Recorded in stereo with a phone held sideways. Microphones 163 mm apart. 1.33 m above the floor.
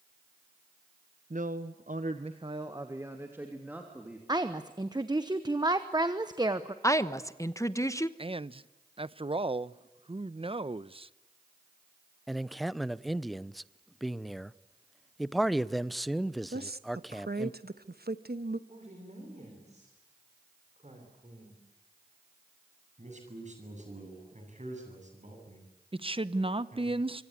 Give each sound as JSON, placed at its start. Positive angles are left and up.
{"t": 1.3, "sound": "a man speaking", "side_deg": -50, "distance_m": 1.1}
{"t": 4.3, "sound": "a woman speaking", "side_deg": -25, "distance_m": 1.0}
{"t": 6.8, "sound": "a woman speaking", "side_deg": 20, "distance_m": 1.1}
{"t": 8.2, "sound": "a man speaking", "side_deg": -35, "distance_m": 0.7}
{"t": 12.3, "sound": "a man speaking", "side_deg": 0, "distance_m": 0.6}
{"t": 16.5, "sound": "a woman speaking", "side_deg": -75, "distance_m": 1.2}
{"t": 18.7, "sound": "a woman speaking", "side_deg": -45, "distance_m": 5.5}
{"t": 23.0, "sound": "a man speaking", "side_deg": -50, "distance_m": 8.5}
{"t": 25.9, "sound": "a woman speaking", "side_deg": -35, "distance_m": 1.0}